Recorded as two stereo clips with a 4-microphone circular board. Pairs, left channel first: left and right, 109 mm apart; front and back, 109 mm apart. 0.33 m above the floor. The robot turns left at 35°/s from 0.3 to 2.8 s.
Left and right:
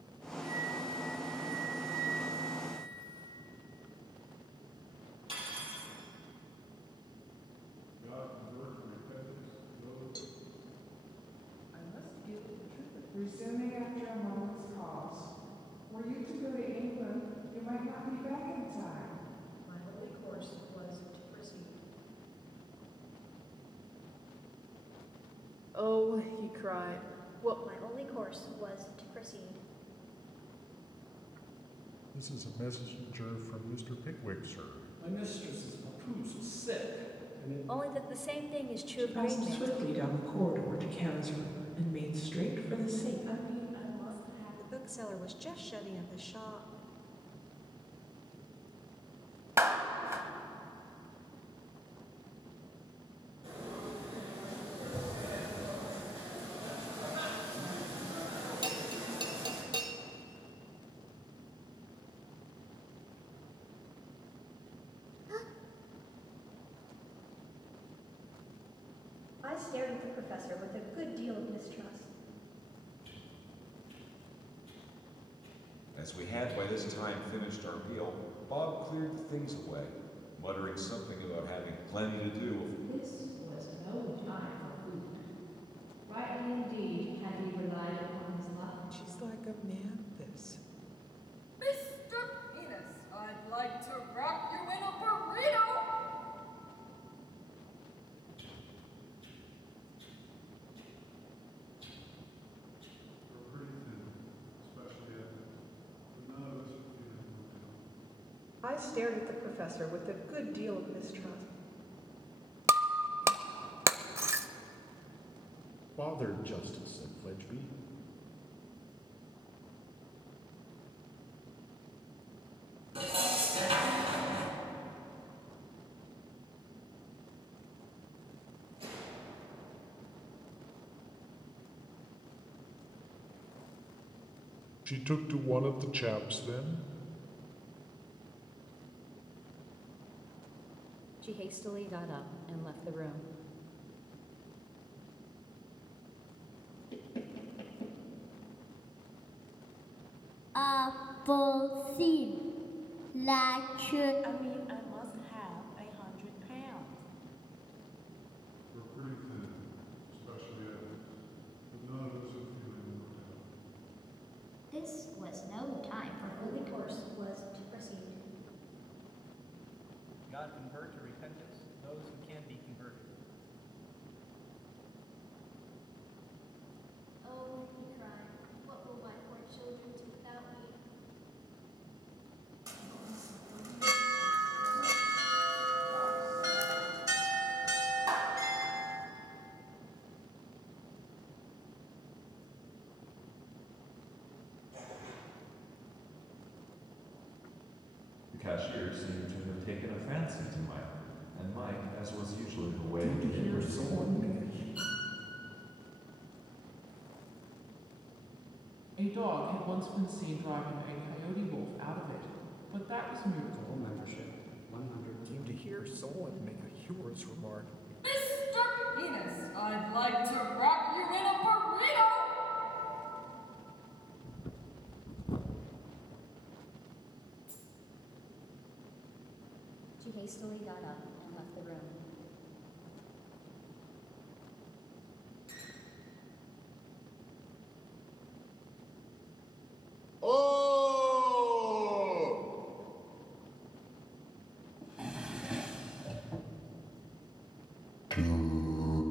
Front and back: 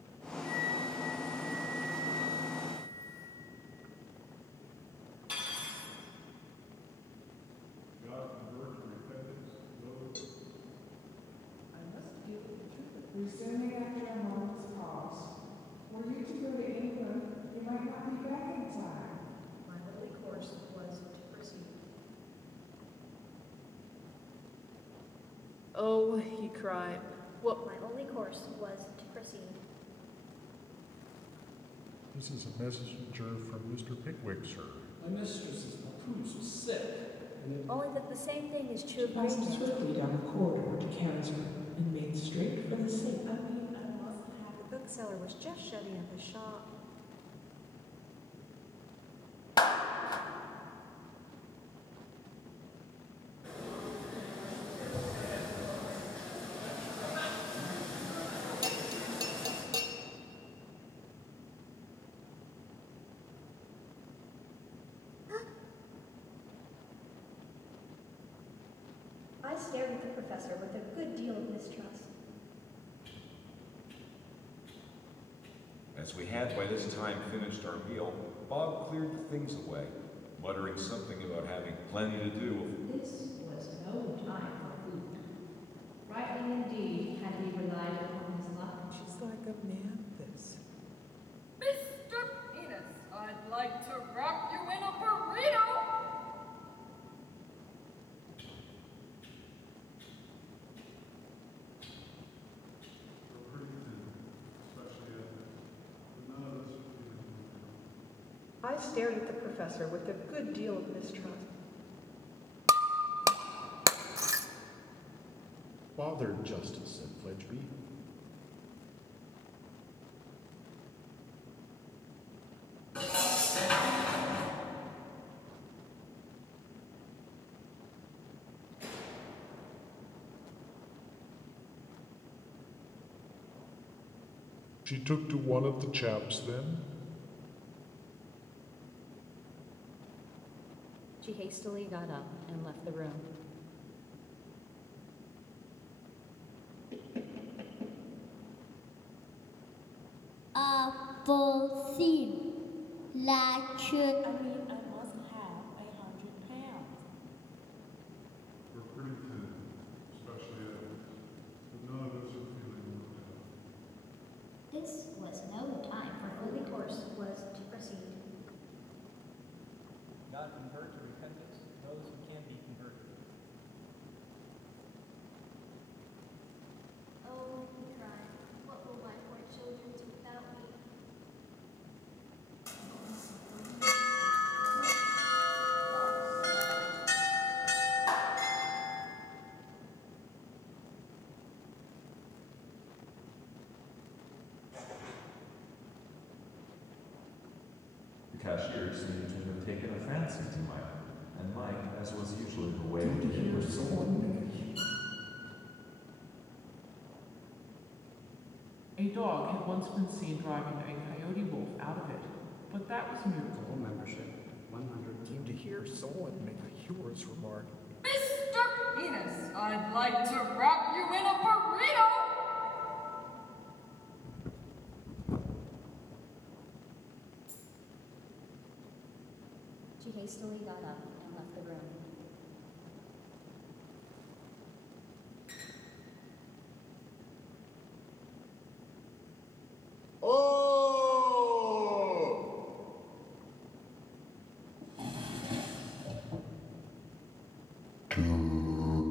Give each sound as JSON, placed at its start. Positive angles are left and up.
{"t": 0.4, "sound": "a flute", "azimuth_deg": -35, "distance_m": 5.0}
{"t": 5.3, "sound": "cutlery clinking", "azimuth_deg": -105, "distance_m": 4.5}
{"t": 8.0, "sound": "a man speaking", "azimuth_deg": -110, "distance_m": 6.5}
{"t": 10.2, "sound": "a cowbell", "azimuth_deg": 70, "distance_m": 1.4}
{"t": 11.7, "sound": "a woman speaking", "azimuth_deg": 20, "distance_m": 1.7}
{"t": 13.1, "sound": "a woman speaking", "azimuth_deg": -30, "distance_m": 6.0}
{"t": 19.7, "sound": "a woman speaking", "azimuth_deg": 130, "distance_m": 4.0}
{"t": 25.7, "sound": "a woman speaking", "azimuth_deg": -90, "distance_m": 0.9}
{"t": 27.6, "sound": "a woman speaking", "azimuth_deg": -150, "distance_m": 1.3}
{"t": 32.1, "sound": "a man speaking", "azimuth_deg": 125, "distance_m": 1.1}
{"t": 35.0, "sound": "a man speaking", "azimuth_deg": -30, "distance_m": 5.0}
{"t": 37.7, "sound": "a woman speaking", "azimuth_deg": -175, "distance_m": 1.0}
{"t": 39.0, "sound": "a woman speaking", "azimuth_deg": 5, "distance_m": 4.5}
{"t": 43.2, "sound": "a woman speaking", "azimuth_deg": -45, "distance_m": 7.0}
{"t": 44.6, "sound": "a woman speaking", "azimuth_deg": 175, "distance_m": 1.1}
{"t": 49.6, "sound": "a clap", "azimuth_deg": -35, "distance_m": 1.2}
{"t": 53.4, "sound": "frying", "azimuth_deg": -80, "distance_m": 5.5}
{"t": 58.6, "sound": "a bell", "azimuth_deg": -130, "distance_m": 1.5}
{"t": 65.3, "sound": "a gasp", "azimuth_deg": -125, "distance_m": 0.7}
{"t": 69.4, "sound": "a woman speaking", "azimuth_deg": -130, "distance_m": 1.9}
{"t": 73.0, "sound": "a whoosh", "azimuth_deg": -85, "distance_m": 5.5}
{"t": 76.0, "sound": "a man speaking", "azimuth_deg": 65, "distance_m": 1.7}
{"t": 82.9, "sound": "a woman speaking", "azimuth_deg": -85, "distance_m": 5.5}
{"t": 88.9, "sound": "a woman speaking", "azimuth_deg": 165, "distance_m": 1.0}
{"t": 91.6, "sound": "a shout", "azimuth_deg": 115, "distance_m": 1.4}
{"t": 98.4, "sound": "a whoosh", "azimuth_deg": -70, "distance_m": 6.0}
{"t": 103.3, "sound": "a man speaking", "azimuth_deg": -50, "distance_m": 3.5}
{"t": 108.6, "sound": "a woman speaking", "azimuth_deg": -55, "distance_m": 1.2}
{"t": 112.7, "sound": "breaking glass", "azimuth_deg": -140, "distance_m": 0.5}
{"t": 116.0, "sound": "a man speaking", "azimuth_deg": 125, "distance_m": 1.1}
{"t": 123.0, "sound": "dishes clattering", "azimuth_deg": -80, "distance_m": 2.5}
{"t": 128.8, "sound": "a gunshot", "azimuth_deg": -110, "distance_m": 4.0}
{"t": 134.9, "sound": "a man speaking", "azimuth_deg": -135, "distance_m": 0.8}
{"t": 141.2, "sound": "a woman speaking", "azimuth_deg": -135, "distance_m": 0.9}
{"t": 146.9, "sound": "knocking", "azimuth_deg": 125, "distance_m": 1.9}
{"t": 150.6, "sound": "singing", "azimuth_deg": 20, "distance_m": 0.6}
{"t": 154.2, "sound": "a woman speaking", "azimuth_deg": -170, "distance_m": 1.7}
{"t": 158.7, "sound": "a man speaking", "azimuth_deg": -70, "distance_m": 4.5}
{"t": 164.7, "sound": "a woman speaking", "azimuth_deg": 5, "distance_m": 2.5}
{"t": 166.2, "sound": "a woman speaking", "azimuth_deg": -75, "distance_m": 4.5}
{"t": 170.3, "sound": "a man speaking", "azimuth_deg": 180, "distance_m": 1.6}
{"t": 177.2, "sound": "a woman speaking", "azimuth_deg": -130, "distance_m": 3.0}
{"t": 182.7, "sound": "a chime", "azimuth_deg": -50, "distance_m": 1.1}
{"t": 188.1, "sound": "a clap", "azimuth_deg": -45, "distance_m": 1.8}
{"t": 194.7, "sound": "tearing paper", "azimuth_deg": -95, "distance_m": 4.0}
{"t": 198.3, "sound": "a man speaking", "azimuth_deg": -50, "distance_m": 2.5}
{"t": 203.0, "sound": "a man speaking", "azimuth_deg": -145, "distance_m": 2.5}
{"t": 204.8, "sound": "a violin", "azimuth_deg": -10, "distance_m": 6.0}
{"t": 209.0, "sound": "a woman speaking", "azimuth_deg": -110, "distance_m": 1.7}
{"t": 213.5, "sound": "a man speaking", "azimuth_deg": 65, "distance_m": 3.5}
{"t": 215.2, "sound": "a man speaking", "azimuth_deg": -130, "distance_m": 1.0}
{"t": 218.0, "sound": "a shout", "azimuth_deg": 80, "distance_m": 2.5}
{"t": 224.2, "sound": "breathing", "azimuth_deg": 55, "distance_m": 0.7}
{"t": 227.5, "sound": "a dropped coin", "azimuth_deg": -15, "distance_m": 5.5}
{"t": 230.0, "sound": "a woman speaking", "azimuth_deg": 135, "distance_m": 1.6}
{"t": 235.5, "sound": "a clink", "azimuth_deg": -110, "distance_m": 3.5}
{"t": 240.2, "sound": "a shout", "azimuth_deg": 0, "distance_m": 1.0}
{"t": 244.8, "sound": "a drawer", "azimuth_deg": -170, "distance_m": 1.3}
{"t": 248.1, "sound": "singing", "azimuth_deg": 75, "distance_m": 1.5}